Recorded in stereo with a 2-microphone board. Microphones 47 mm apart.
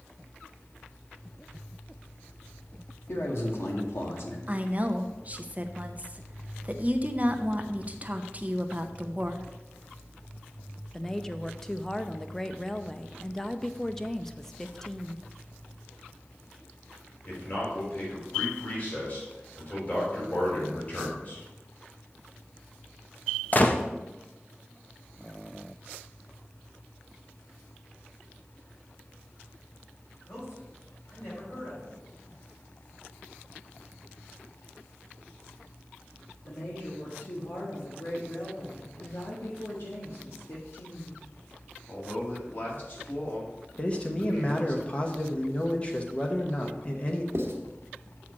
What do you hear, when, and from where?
3.1 s a man speaking: 70° left (ahead or behind), 1.9 m
4.5 s a woman speaking: 35° right (ahead or behind), 0.7 m
10.9 s a woman speaking: 10° left (ahead or behind), 0.5 m
17.2 s a man speaking: 40° left (ahead or behind), 4 m
23.5 s a gunshot: 35° left (ahead or behind), 0.7 m
30.3 s a man speaking: 75° left (ahead or behind), 4 m
36.5 s a woman speaking: 70° left (ahead or behind), 1.5 m
41.9 s a man speaking: 40° left (ahead or behind), 2 m
43.8 s a man speaking: 25° left (ahead or behind), 1.1 m
47.3 s writing: 60° right (ahead or behind), 1.3 m